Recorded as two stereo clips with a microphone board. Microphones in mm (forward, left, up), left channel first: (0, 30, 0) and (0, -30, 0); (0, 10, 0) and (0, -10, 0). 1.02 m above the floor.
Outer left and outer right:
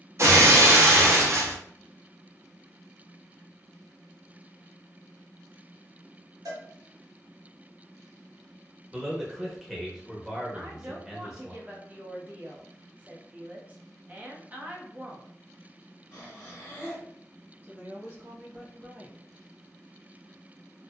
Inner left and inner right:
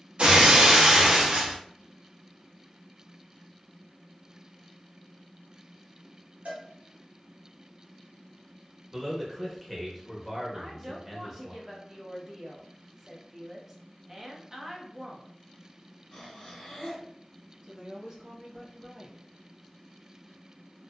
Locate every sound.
0.2 s breaking glass: 50° right (ahead or behind), 0.6 m
6.5 s a cowbell: 80° right, 0.7 m
8.9 s a man speaking: 5° right (ahead or behind), 0.9 m
10.5 s a woman speaking: 25° right (ahead or behind), 0.6 m
16.1 s breathing: 50° left (ahead or behind), 1.4 m
17.6 s a woman speaking: 25° right (ahead or behind), 0.8 m